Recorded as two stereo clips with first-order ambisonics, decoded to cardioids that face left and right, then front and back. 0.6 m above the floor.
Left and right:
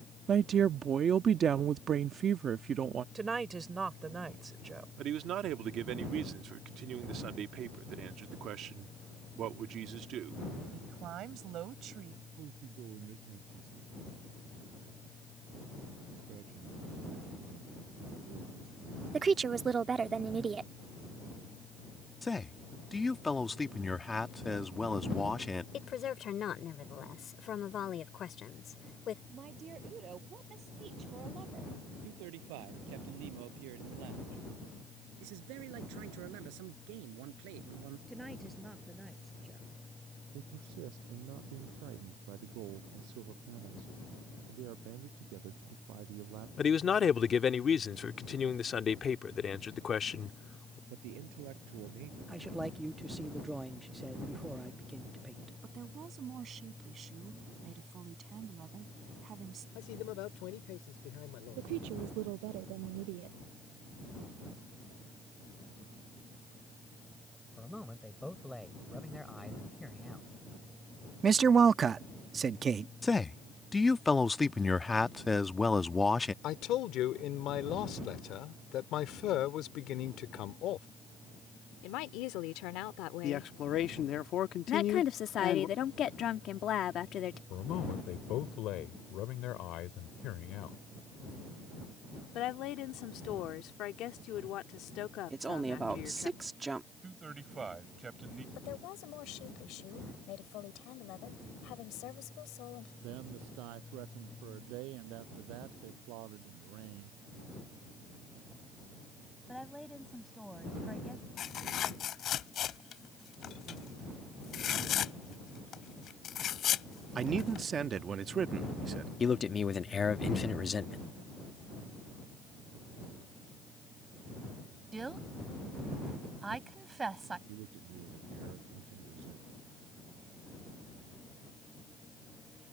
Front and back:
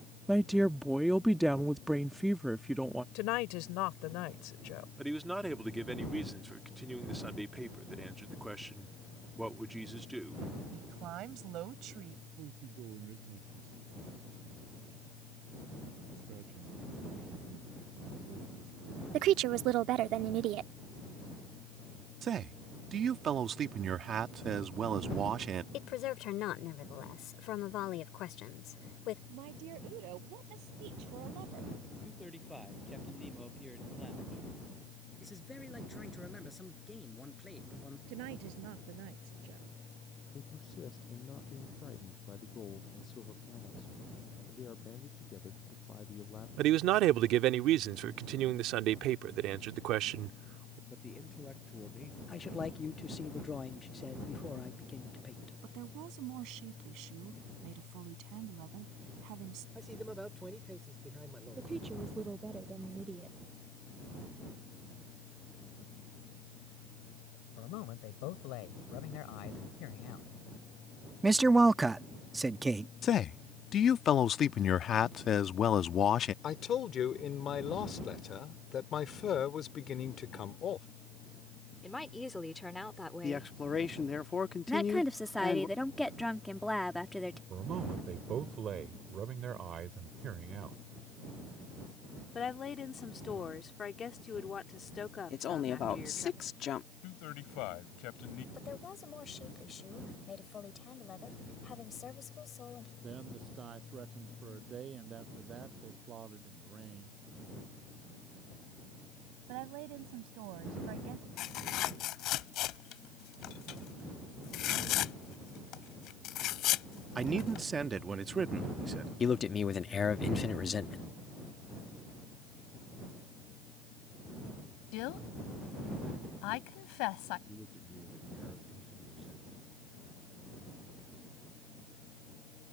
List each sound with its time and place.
0.3 s a woman speaking: 90° right
3.1 s a woman speaking: 15° right
5.0 s a man speaking: 95° right
10.7 s a woman speaking: 135° right
12.2 s a man speaking: 140° right
19.1 s a woman speaking: 155° right
22.2 s a man speaking: 160° left
25.7 s a woman speaking: 35° left
29.3 s a woman speaking: 150° right
32.0 s a man speaking: 85° right
35.2 s a man speaking: 80° right
38.1 s a woman speaking: 175° right
40.3 s a man speaking: 60° right
46.6 s a man speaking: 150° left
50.9 s a man speaking: 75° right
52.3 s a man speaking: 15° right
55.6 s a woman speaking: 150° right
59.8 s a man speaking: 95° left
61.6 s a woman speaking: 100° right
67.6 s a man speaking: 5° left
71.2 s a man speaking: 110° right
73.0 s a man speaking: 20° left
76.4 s a man speaking: 50° left
81.8 s a woman speaking: 80° left
83.2 s a man speaking: 60° left
84.7 s a woman speaking: 85° left
87.5 s a man speaking: 125° left
92.3 s a woman speaking: 60° left
95.3 s a woman speaking: 20° right
97.0 s a man speaking: 15° right
98.5 s a woman speaking: 60° left
103.0 s a man speaking: 115° right
109.5 s a woman speaking: straight behind
111.4 s tearing paper: 35° left
117.2 s a man speaking: 125° right
119.2 s a man speaking: 40° left
124.9 s a woman speaking: 15° right
127.5 s a man speaking: 90° right